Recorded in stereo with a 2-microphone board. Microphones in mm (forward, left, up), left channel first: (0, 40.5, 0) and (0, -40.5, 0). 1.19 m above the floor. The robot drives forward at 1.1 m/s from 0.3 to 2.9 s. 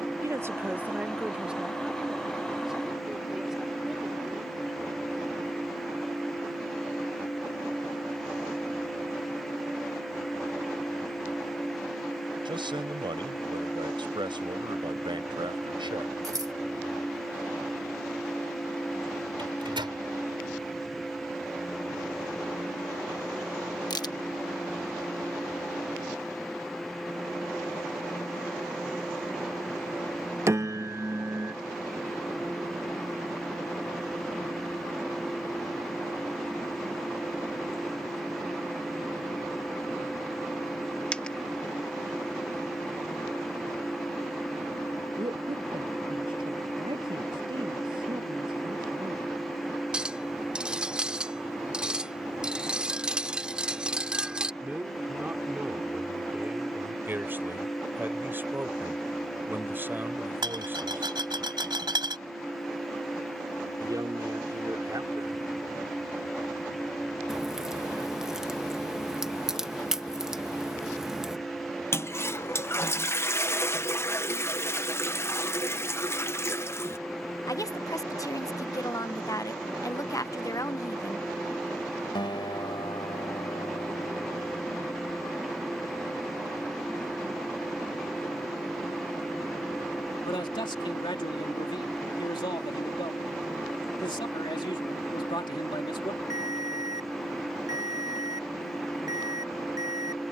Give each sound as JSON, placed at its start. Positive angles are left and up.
{"t": 0.2, "sound": "a woman speaking", "side_deg": -35}
{"t": 12.4, "sound": "a man speaking", "side_deg": -85}
{"t": 16.2, "sound": "scissors", "side_deg": -50}
{"t": 19.4, "sound": "a microwave", "side_deg": -85}
{"t": 23.9, "sound": "a crack", "side_deg": 60}
{"t": 30.5, "sound": "a piano", "side_deg": -35}
{"t": 41.1, "sound": "a dropped coin", "side_deg": 15}
{"t": 45.2, "sound": "a woman speaking", "side_deg": -85}
{"t": 49.9, "sound": "a clink", "side_deg": -10}
{"t": 54.6, "sound": "a man speaking", "side_deg": -20}
{"t": 57.1, "sound": "a man speaking", "side_deg": -25}
{"t": 60.4, "sound": "a rattle", "side_deg": -70}
{"t": 63.8, "sound": "a man speaking", "side_deg": -50}
{"t": 67.3, "sound": "a crack", "side_deg": -5}
{"t": 71.9, "sound": "a toilet flushing", "side_deg": 35}
{"t": 77.5, "sound": "a woman speaking", "side_deg": 45}
{"t": 82.2, "sound": "a guitar", "side_deg": 75}
{"t": 90.2, "sound": "a man speaking", "side_deg": 80}
{"t": 96.3, "sound": "a ringtone", "side_deg": -50}